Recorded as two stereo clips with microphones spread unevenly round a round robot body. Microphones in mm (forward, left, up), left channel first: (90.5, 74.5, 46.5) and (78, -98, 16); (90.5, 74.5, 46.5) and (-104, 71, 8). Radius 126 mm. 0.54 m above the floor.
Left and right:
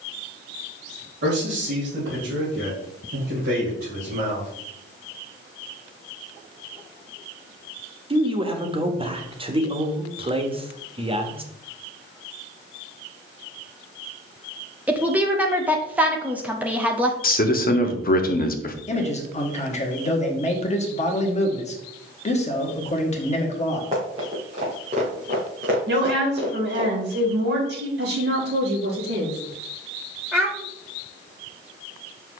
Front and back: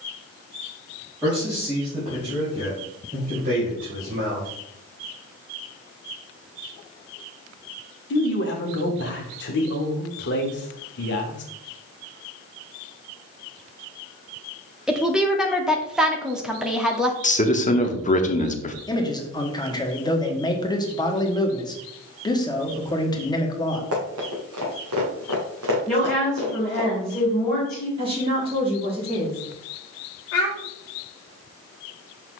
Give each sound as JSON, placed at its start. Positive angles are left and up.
{"t": 1.2, "sound": "a man speaking", "azimuth_deg": -105, "distance_m": 3.5}
{"t": 8.1, "sound": "a man speaking", "azimuth_deg": -40, "distance_m": 1.4}
{"t": 14.9, "sound": "a woman speaking", "azimuth_deg": -130, "distance_m": 1.0}
{"t": 17.2, "sound": "a man speaking", "azimuth_deg": 55, "distance_m": 1.1}
{"t": 18.9, "sound": "a man speaking", "azimuth_deg": 70, "distance_m": 1.4}
{"t": 23.9, "sound": "running footsteps", "azimuth_deg": -165, "distance_m": 4.0}
{"t": 25.9, "sound": "a woman speaking", "azimuth_deg": -90, "distance_m": 3.0}
{"t": 28.0, "sound": "a woman speaking", "azimuth_deg": -115, "distance_m": 3.5}
{"t": 30.3, "sound": "a child speaking", "azimuth_deg": -10, "distance_m": 1.2}